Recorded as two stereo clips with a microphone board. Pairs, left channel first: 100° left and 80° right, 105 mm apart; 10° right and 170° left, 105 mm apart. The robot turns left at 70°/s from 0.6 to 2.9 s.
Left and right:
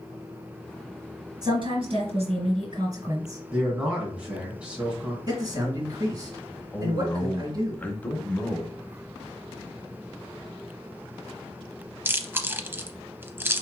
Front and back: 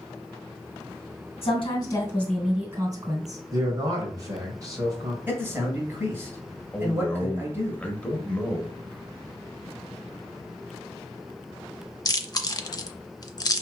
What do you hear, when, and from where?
1.4 s a woman speaking: 30° right, 3 m; by 3.4 s 130° right, 3 m
3.5 s a man speaking: 155° right, 1.8 m
5.3 s a man speaking: 125° right, 2.5 m
6.7 s a man speaking: 50° left, 1.1 m
12.1 s chewing: 30° right, 0.6 m